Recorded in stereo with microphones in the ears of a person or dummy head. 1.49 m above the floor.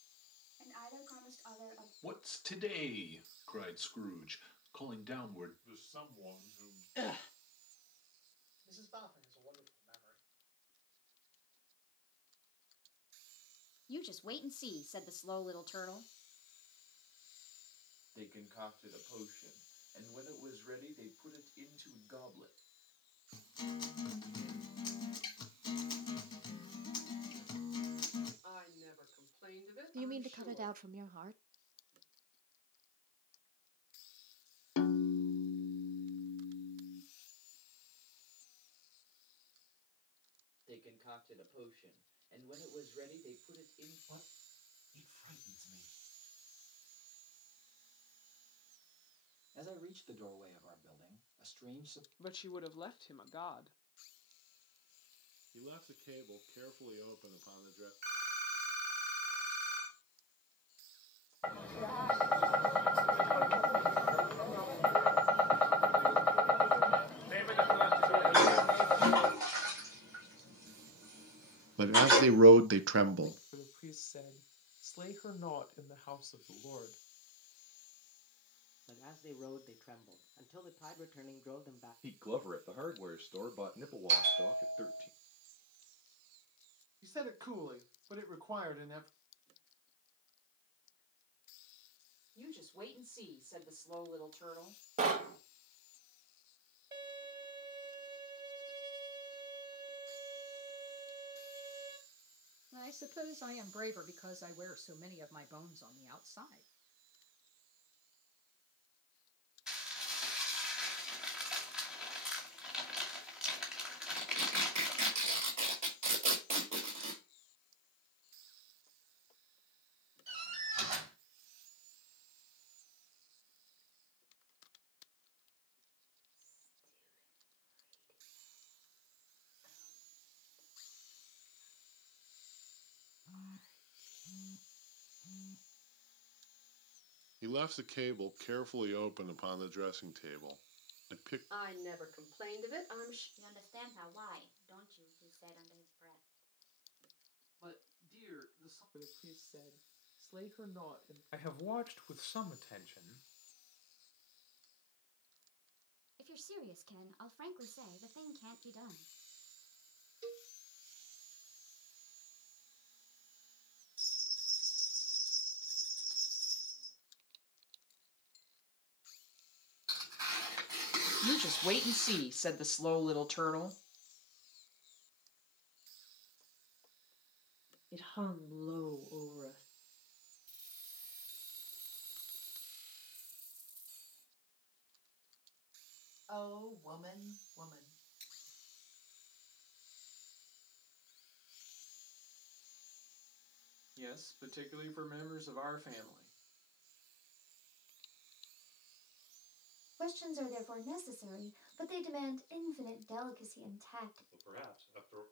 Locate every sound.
0.6 s a woman speaking: 15° right (ahead or behind), 6 m
2.0 s a man speaking: centre (ahead or behind), 2.5 m
5.6 s a man speaking: 30° right (ahead or behind), 6 m
7.0 s a gasp: 5° left (ahead or behind), 1.4 m
8.7 s a man speaking: 20° right (ahead or behind), 5.5 m
13.9 s a woman speaking: 20° left (ahead or behind), 1.0 m
18.1 s a man speaking: 10° right (ahead or behind), 3.5 m
23.3 s a guitar: 30° left (ahead or behind), 1.2 m
28.4 s a woman speaking: 40° right (ahead or behind), 4.5 m
29.9 s a woman speaking: 45° right (ahead or behind), 0.6 m
34.8 s a piano: 80° left, 0.6 m
40.7 s a man speaking: 30° right (ahead or behind), 5.5 m
44.1 s a man speaking: 30° right (ahead or behind), 6.5 m
49.5 s a man speaking: 35° right (ahead or behind), 4 m
52.2 s a woman speaking: 25° left (ahead or behind), 0.6 m
55.5 s a man speaking: 70° right (ahead or behind), 0.8 m
58.0 s a phone ringing: 55° right (ahead or behind), 1.5 m
61.4 s tapping: 10° left (ahead or behind), 1.3 m
68.3 s a toilet flushing: 15° right (ahead or behind), 5 m
71.8 s a man speaking: 70° right (ahead or behind), 0.9 m
73.5 s a woman speaking: 40° left (ahead or behind), 0.9 m
78.9 s a man speaking: 10° left (ahead or behind), 1.0 m
82.0 s a man speaking: 10° right (ahead or behind), 1.1 m
84.1 s a bell: 65° right (ahead or behind), 1.6 m
87.0 s a man speaking: 20° right (ahead or behind), 1.8 m
92.3 s a woman speaking: 25° right (ahead or behind), 5 m
95.0 s knocking: 35° right (ahead or behind), 1.2 m
96.9 s a violin: 25° right (ahead or behind), 3.5 m
102.7 s a woman speaking: 20° right (ahead or behind), 1.1 m
109.7 s dishes clattering: centre (ahead or behind), 2 m
114.2 s tearing paper: 35° right (ahead or behind), 5 m
120.3 s a door slam: 35° right (ahead or behind), 5.5 m
126.3 s whispering: 20° right (ahead or behind), 5.5 m
133.2 s a phone buzzing: 30° left (ahead or behind), 0.6 m
137.4 s a man speaking: 65° right (ahead or behind), 0.6 m
141.5 s a woman speaking: 25° right (ahead or behind), 4 m
143.4 s a woman speaking: 15° right (ahead or behind), 3 m
147.6 s a man speaking: 10° right (ahead or behind), 5 m
148.9 s a woman speaking: 15° right (ahead or behind), 1.5 m
151.3 s a man speaking: 55° left (ahead or behind), 0.8 m
156.2 s a woman speaking: 80° right, 1.4 m
160.2 s a cowbell: 25° right (ahead or behind), 3.5 m
164.0 s a bell: 20° right (ahead or behind), 3.5 m
169.9 s tearing paper: 15° right (ahead or behind), 5.5 m
171.2 s a woman speaking: centre (ahead or behind), 1.6 m
177.9 s a woman speaking: 10° right (ahead or behind), 1.7 m
180.5 s keys jangling: 50° right (ahead or behind), 3 m
186.3 s a woman speaking: 15° right (ahead or behind), 5.5 m
188.2 s scissors: 30° right (ahead or behind), 5.5 m
194.0 s a man speaking: 15° right (ahead or behind), 1.9 m
200.0 s a woman speaking: 10° right (ahead or behind), 3.5 m
204.3 s a man speaking: 30° right (ahead or behind), 6 m